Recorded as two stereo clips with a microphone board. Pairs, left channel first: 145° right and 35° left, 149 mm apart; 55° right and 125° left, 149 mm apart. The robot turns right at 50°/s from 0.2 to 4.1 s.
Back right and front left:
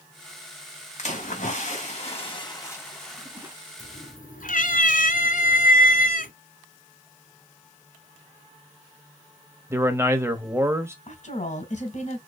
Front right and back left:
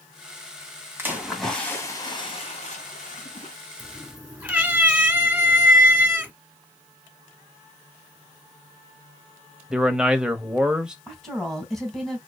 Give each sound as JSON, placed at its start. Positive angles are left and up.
{"t": 1.0, "sound": "a splash", "azimuth_deg": -165, "distance_m": 1.8}
{"t": 3.8, "sound": "a cat meowing", "azimuth_deg": -175, "distance_m": 2.0}
{"t": 9.7, "sound": "a man speaking", "azimuth_deg": 50, "distance_m": 0.9}
{"t": 11.1, "sound": "a woman speaking", "azimuth_deg": -145, "distance_m": 2.5}